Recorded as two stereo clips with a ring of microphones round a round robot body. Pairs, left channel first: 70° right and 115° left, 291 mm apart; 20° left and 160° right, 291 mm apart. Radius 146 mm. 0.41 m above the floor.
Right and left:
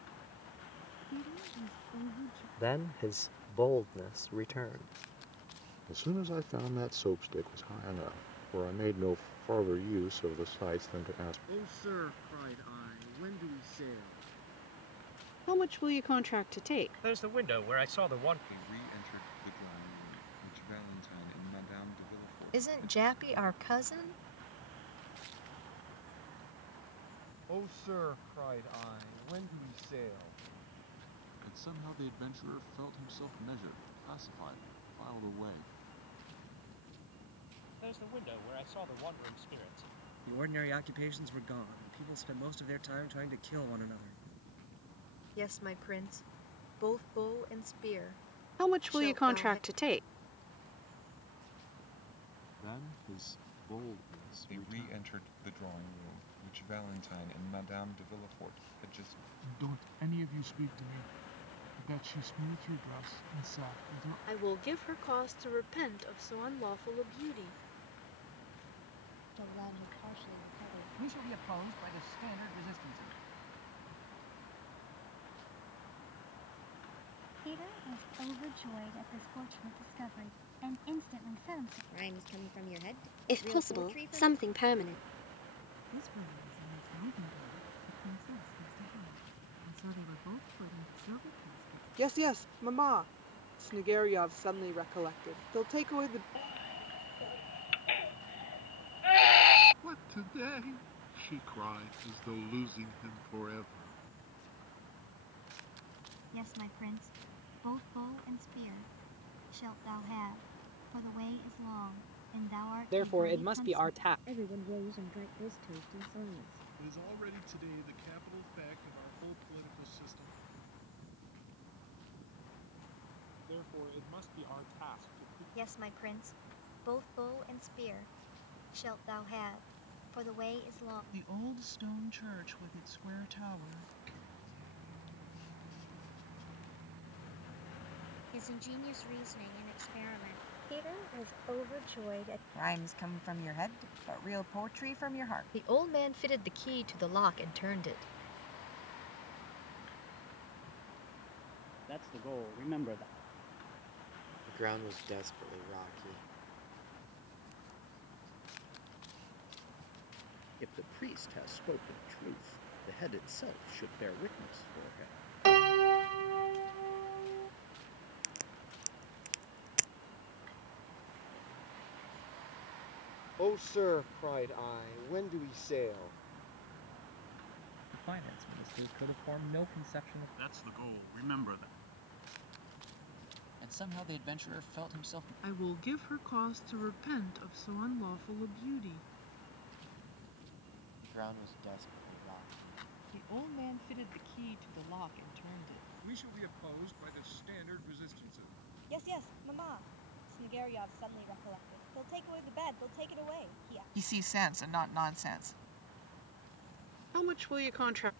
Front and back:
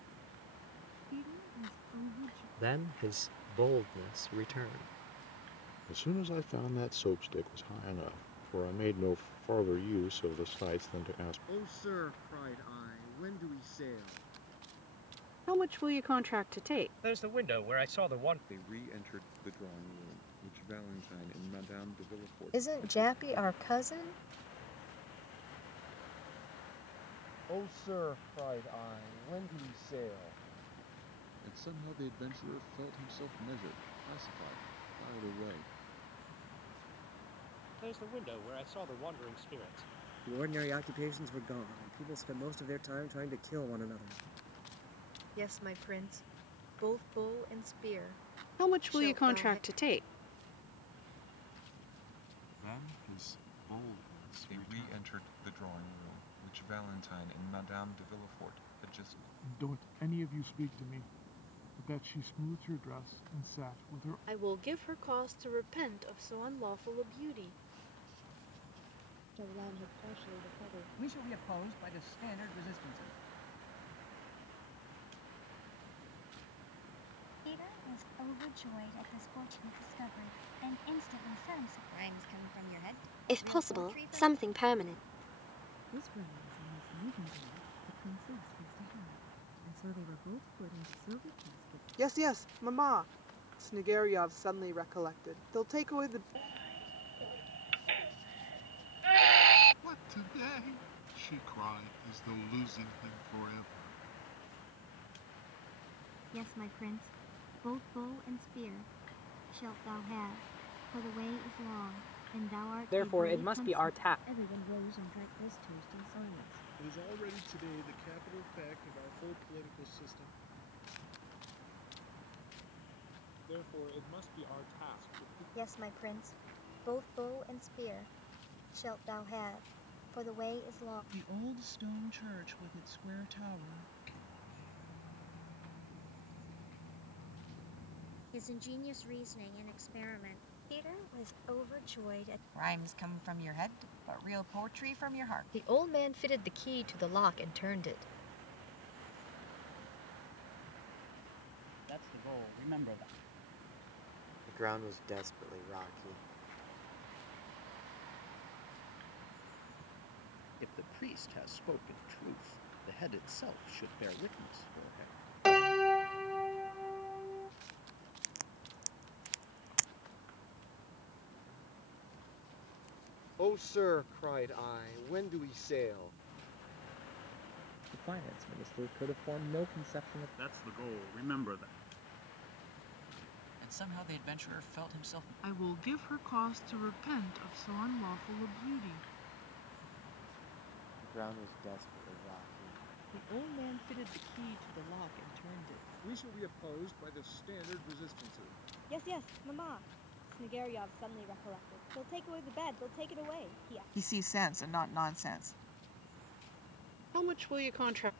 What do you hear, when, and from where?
1.1 s a woman speaking: 115° right
2.6 s a man speaking: 145° right
5.9 s a man speaking: 50° left
11.5 s a man speaking: 70° left
15.5 s a woman speaking: 85° right
17.0 s a man speaking: 150° left
18.5 s a man speaking: 60° right
22.5 s a woman speaking: 100° left
27.5 s a man speaking: 95° left
31.4 s a man speaking: 145° left
37.8 s a man speaking: 70° right
40.3 s a man speaking: 120° left
45.4 s a woman speaking: 110° right
48.6 s a woman speaking: 25° left
52.6 s a man speaking: 10° left
54.5 s a man speaking: 10° right
59.4 s a man speaking: 105° left
64.3 s a woman speaking: 105° right
69.4 s a woman speaking: 90° right
71.0 s a man speaking: 75° left
77.5 s a woman speaking: 30° left
81.9 s a woman speaking: 135° right
83.3 s a woman speaking: 70° right
85.9 s a woman speaking: 145° left
92.0 s a woman speaking: 150° left
96.3 s a baby crying: 110° right
99.8 s a man speaking: 30° left
106.3 s a woman speaking: 115° left
112.9 s a man speaking: 95° left
114.3 s a woman speaking: 50° left
116.8 s a man speaking: 85° left
123.5 s a man speaking: 75° left
125.5 s a woman speaking: 55° right
131.1 s a woman speaking: 150° left
134.1 s a microwave: 60° left
138.3 s a woman speaking: 30° right
140.7 s a woman speaking: 30° left
142.6 s a woman speaking: 150° right
145.5 s a woman speaking: 25° right
151.9 s a man speaking: 155° right
154.5 s a man speaking: 135° left
160.6 s a man speaking: 15° right
165.4 s a piano: 115° left
168.2 s a crack: straight behind
173.4 s a man speaking: 15° right
177.9 s a man speaking: 125° left
180.4 s a man speaking: 120° left
183.6 s a man speaking: 175° right
185.4 s a woman speaking: 15° right
191.0 s a man speaking: 105° left
193.1 s a woman speaking: 35° right
196.0 s a man speaking: 100° left
198.9 s a woman speaking: 110° left
203.9 s a woman speaking: 105° left
207.1 s a woman speaking: 150° left